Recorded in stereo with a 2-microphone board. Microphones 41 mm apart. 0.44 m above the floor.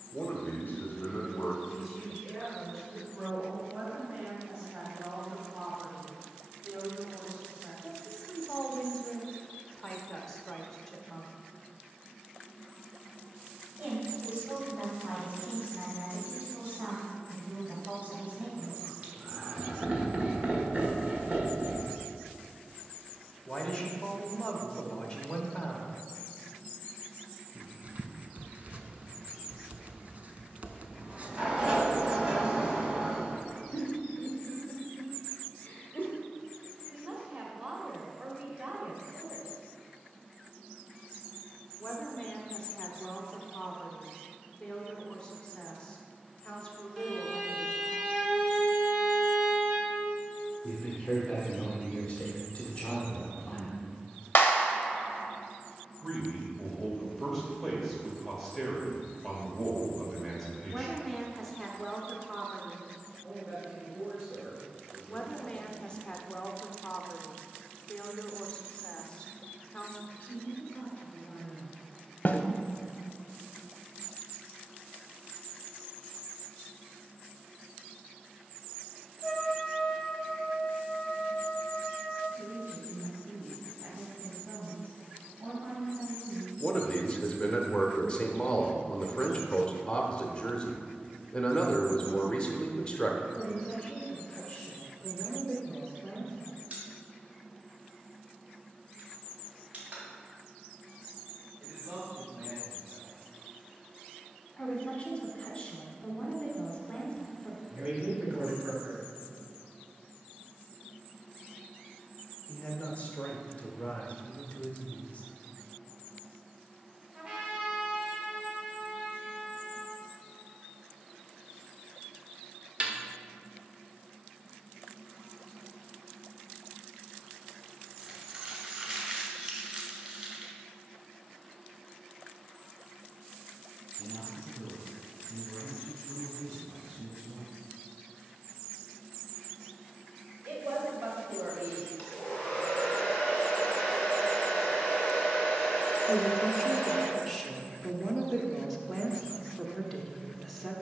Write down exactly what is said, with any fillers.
One of these has been at work. Huge areas could grow only when the man has had relative poverty, failure, or stress. This one's all winter. Type that striped chipmunk. Kim, we spoke about why it seems like that the beautiful South could build a false base neighborhoods. Why did she fall in love with the lodge and went found? We must have water, or we die of thirst. Whether man has had wealth or poverty, failure or success, counts for little when it is. We've been carried back a million years, David, to the childhood of the planet. Greeley will hold the first place with posterity on the roll of emancipation. Whether man has had wealth or poverty, only about eighty wars there. Whether man has had wealth or poverty, failure or success, counts for One of these has been at work at Saint Malo on the French coast opposite Jersey, and another was more recently constructed. Her reflections were cut short, but one of the girls glanced at her. Very good recorded for her. He had not strength to rise even to his knees. It wasn't muscular being. The reflection of the question, but one of the girls glanced up from her dignity a second.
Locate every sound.
0.1 s a man speaking: 35° left (ahead or behind), 1.0 m; by 1.6 s 50° left (ahead or behind), 1.5 m
1.7 s a woman speaking: 5° right (ahead or behind), 1.9 m
3.7 s a woman speaking: 25° right (ahead or behind), 2.5 m
7.8 s a woman speaking: 10° left (ahead or behind), 1.2 m
13.8 s a woman speaking: 35° right (ahead or behind), 2.5 m
19.0 s laughter: 35° right (ahead or behind), 1.7 m
23.4 s a man speaking: 15° left (ahead or behind), 1.3 m
27.6 s writing: 35° right (ahead or behind), 0.6 m
30.9 s a sliding door: 20° right (ahead or behind), 1.7 m
33.7 s a giggle: 30° left (ahead or behind), 1.4 m
36.9 s a woman speaking: 35° right (ahead or behind), 1.8 m
41.8 s a woman speaking: 20° left (ahead or behind), 1.3 m
47.0 s a violin: centre (ahead or behind), 2 m
50.6 s a man speaking: 20° left (ahead or behind), 1.4 m
54.4 s a clap: 50° left (ahead or behind), 1.4 m
56.0 s a man speaking: 5° left (ahead or behind), 1.8 m
60.7 s a woman speaking: centre (ahead or behind), 0.8 m
63.2 s a man speaking: 10° right (ahead or behind), 1.7 m
65.1 s a woman speaking: 25° left (ahead or behind), 0.8 m
70.1 s a woman speaking: 45° left (ahead or behind), 2.5 m
72.2 s a snare drum: 45° left (ahead or behind), 0.6 m
79.2 s a trumpet: 10° left (ahead or behind), 0.7 m
82.3 s a woman speaking: 70° right (ahead or behind), 2.5 m
86.6 s a man speaking: 20° left (ahead or behind), 0.9 m
93.3 s a woman speaking: 20° left (ahead or behind), 1.4 m
96.7 s a pop: 40° right (ahead or behind), 1.7 m
101.6 s a man speaking: 35° right (ahead or behind), 1.6 m
104.6 s a woman speaking: 25° left (ahead or behind), 1.3 m
107.7 s a man speaking: 40° right (ahead or behind), 2.5 m
112.5 s a man speaking: 35° left (ahead or behind), 1.1 m
117.2 s a trumpet: 30° right (ahead or behind), 2.5 m
122.8 s a snare drum: 30° right (ahead or behind), 1.1 m
128.0 s crumpling: 25° right (ahead or behind), 1.8 m
134.0 s a man speaking: 20° right (ahead or behind), 2.5 m
140.4 s a woman speaking: 55° right (ahead or behind), 2.5 m
142.0 s a hair dryer: 30° left (ahead or behind), 2.5 m
146.1 s a woman speaking: centre (ahead or behind), 0.9 m